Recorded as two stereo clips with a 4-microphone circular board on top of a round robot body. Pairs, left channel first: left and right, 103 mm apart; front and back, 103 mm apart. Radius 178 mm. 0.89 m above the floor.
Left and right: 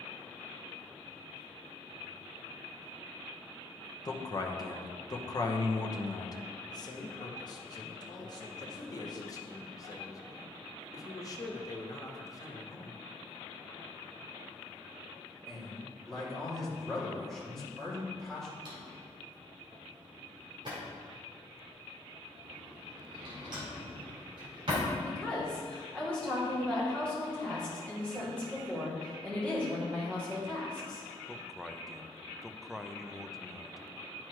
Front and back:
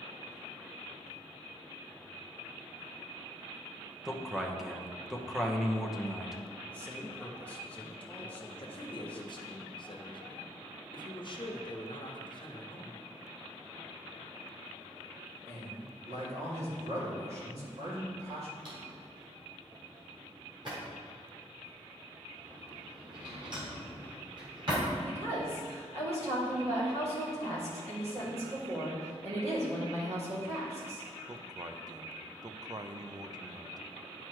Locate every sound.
4.0 s a man speaking: 95° left, 1.0 m
6.7 s a man speaking: 70° left, 1.1 m
8.6 s a man speaking: 40° left, 1.2 m
15.5 s a man speaking: 175° left, 2.5 m
18.6 s a drawer: 135° right, 2.0 m
25.0 s a woman speaking: 170° left, 2.5 m
31.3 s a man speaking: 175° right, 0.7 m